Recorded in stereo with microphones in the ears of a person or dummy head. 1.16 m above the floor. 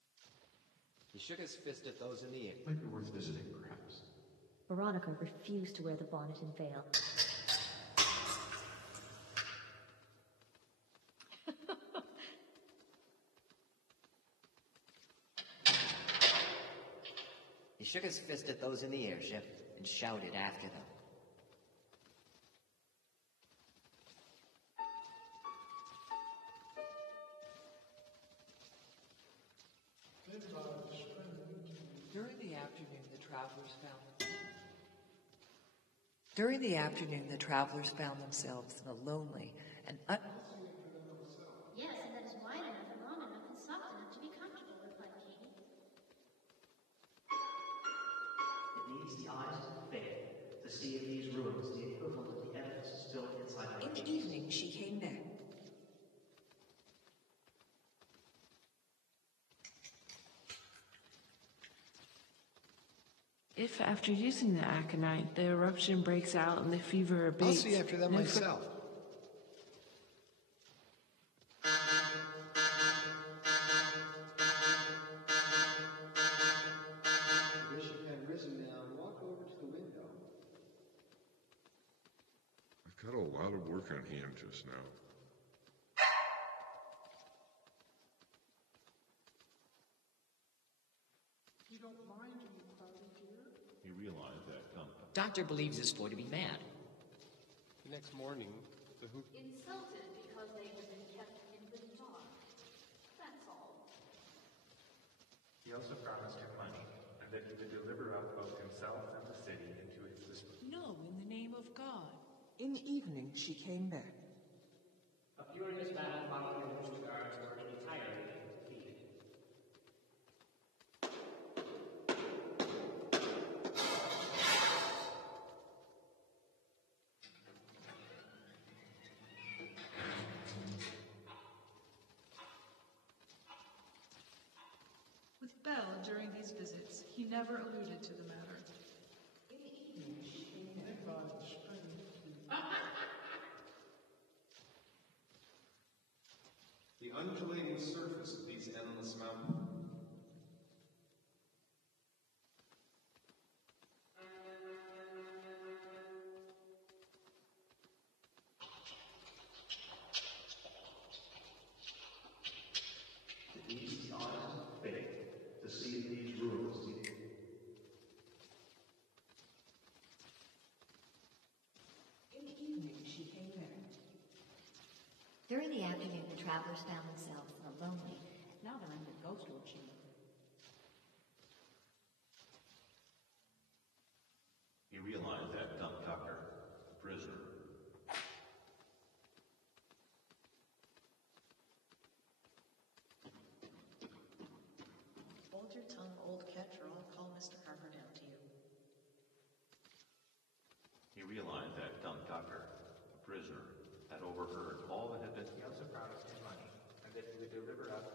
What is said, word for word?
He shook his fist at those in the inn. Might be worth visiting, perhaps. Veronica refused to wear the bonnet and veil. He shook his fist at those in the airship and shouted after them. During the afternoon, the travelers found During the afternoon, the travelers found themselves in a lonely and un- Yes, and that is wide enough and long enough and soft enough to be comfortable, replied Katie. It needs the eyes of faith to see in these ruins the equivalent of the edifices built inside our In the evening, she came back. If, after using the aconite, the eruption breaks out and the fever abates... I'll see after that myself. The bishop had risen now. Walk over to the window. I've got a lot of work on hand just now. You don't mind being cloudy here? You realize that, don't you? Doctor believes this boy to be mad. The next morning, the hoop... Insulted because they have been kept in the dark. That's all. He also promised him money, and that he would deliver up both himself and the city into its disposal. No, in the name of God. In the evening, she came back. A furious battle followed in which the guards were entirely defeated. With Bell, during these visits, he never alluded to the matter. In the evening, she came back. The undulating surface of these endless mountains. The east eyes of faith to see these ruins. In the evening, she came back. During the afternoon, the travelers found themselves in a lonely, now they're in the ghost world chamber. You realize that Dump Tucker, the prisoner. Hold your tongue, old catch, or I'll call Mister Harper down to you. You realize that Dump Tucker, the prisoner, had overheard all that had been... He also promised him money, and that he would deliver up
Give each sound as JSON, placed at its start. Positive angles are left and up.
{"t": 1.1, "sound": "a man speaking", "side_deg": -20, "distance_m": 0.8}
{"t": 2.6, "sound": "a man speaking", "side_deg": 15, "distance_m": 3.0}
{"t": 4.7, "sound": "a woman speaking", "side_deg": -35, "distance_m": 0.5}
{"t": 6.9, "sound": "a pop", "side_deg": -45, "distance_m": 3.0}
{"t": 11.2, "sound": "a giggle", "side_deg": -10, "distance_m": 0.7}
{"t": 15.4, "sound": "a door slam", "side_deg": -70, "distance_m": 3.5}
{"t": 17.8, "sound": "a man speaking", "side_deg": 15, "distance_m": 0.9}
{"t": 24.8, "sound": "a piano", "side_deg": 30, "distance_m": 0.9}
{"t": 30.2, "sound": "a man speaking", "side_deg": -65, "distance_m": 6.0}
{"t": 32.1, "sound": "a woman speaking", "side_deg": 25, "distance_m": 1.1}
{"t": 34.2, "sound": "a guitar", "side_deg": 5, "distance_m": 3.0}
{"t": 36.4, "sound": "a woman speaking", "side_deg": 15, "distance_m": 0.7}
{"t": 40.3, "sound": "a man speaking", "side_deg": -70, "distance_m": 4.0}
{"t": 41.7, "sound": "a woman speaking", "side_deg": -80, "distance_m": 3.5}
{"t": 47.3, "sound": "a piano", "side_deg": -80, "distance_m": 4.0}
{"t": 48.8, "sound": "a man speaking", "side_deg": -5, "distance_m": 6.0}
{"t": 53.8, "sound": "a woman speaking", "side_deg": 50, "distance_m": 1.7}
{"t": 59.6, "sound": "a pop", "side_deg": -35, "distance_m": 0.9}
{"t": 63.6, "sound": "a woman speaking", "side_deg": 60, "distance_m": 0.6}
{"t": 67.4, "sound": "a man speaking", "side_deg": 55, "distance_m": 0.7}
{"t": 71.6, "sound": "an alarm", "side_deg": -35, "distance_m": 4.0}
{"t": 77.6, "sound": "a man speaking", "side_deg": -35, "distance_m": 2.5}
{"t": 82.8, "sound": "a man speaking", "side_deg": -50, "distance_m": 0.5}
{"t": 86.0, "sound": "a dog barking", "side_deg": -65, "distance_m": 2.5}
{"t": 91.7, "sound": "a woman speaking", "side_deg": 25, "distance_m": 2.5}
{"t": 93.8, "sound": "a man speaking", "side_deg": -30, "distance_m": 0.8}
{"t": 95.2, "sound": "a man speaking", "side_deg": 60, "distance_m": 0.8}
{"t": 97.8, "sound": "a man speaking", "side_deg": 20, "distance_m": 0.6}
{"t": 99.3, "sound": "a woman speaking", "side_deg": 15, "distance_m": 4.5}
{"t": 105.7, "sound": "a man speaking", "side_deg": -70, "distance_m": 3.0}
{"t": 110.6, "sound": "a woman speaking", "side_deg": 75, "distance_m": 0.8}
{"t": 112.6, "sound": "a woman speaking", "side_deg": -10, "distance_m": 0.5}
{"t": 115.4, "sound": "a man speaking", "side_deg": -30, "distance_m": 4.5}
{"t": 121.0, "sound": "a clap", "side_deg": -30, "distance_m": 2.5}
{"t": 123.8, "sound": "dishes clattering", "side_deg": -65, "distance_m": 7.5}
{"t": 127.2, "sound": "a sliding door", "side_deg": 60, "distance_m": 0.9}
{"t": 131.3, "sound": "ticking", "side_deg": -5, "distance_m": 4.5}
{"t": 135.4, "sound": "a woman speaking", "side_deg": -85, "distance_m": 1.3}
{"t": 139.5, "sound": "a woman speaking", "side_deg": -35, "distance_m": 5.0}
{"t": 140.8, "sound": "a man speaking", "side_deg": -80, "distance_m": 2.5}
{"t": 142.5, "sound": "laughter", "side_deg": -50, "distance_m": 3.0}
{"t": 147.0, "sound": "a man speaking", "side_deg": -25, "distance_m": 5.0}
{"t": 149.4, "sound": "a thud", "side_deg": -15, "distance_m": 4.0}
{"t": 154.1, "sound": "a violin", "side_deg": 10, "distance_m": 7.5}
{"t": 158.6, "sound": "chewing", "side_deg": -70, "distance_m": 5.0}
{"t": 163.5, "sound": "a man speaking", "side_deg": 0, "distance_m": 4.5}
{"t": 167.0, "sound": "a finger snap", "side_deg": 55, "distance_m": 1.0}
{"t": 172.3, "sound": "a woman speaking", "side_deg": 25, "distance_m": 4.0}
{"t": 175.5, "sound": "a woman speaking", "side_deg": -35, "distance_m": 1.1}
{"t": 178.6, "sound": "a woman speaking", "side_deg": 40, "distance_m": 1.5}
{"t": 184.9, "sound": "a man speaking", "side_deg": -50, "distance_m": 2.5}
{"t": 187.9, "sound": "a crack", "side_deg": 35, "distance_m": 0.6}
{"t": 193.2, "sound": "footsteps", "side_deg": -25, "distance_m": 3.5}
{"t": 195.5, "sound": "a woman speaking", "side_deg": -75, "distance_m": 1.8}
{"t": 201.2, "sound": "a man speaking", "side_deg": 0, "distance_m": 2.0}
{"t": 205.6, "sound": "a man speaking", "side_deg": 25, "distance_m": 3.0}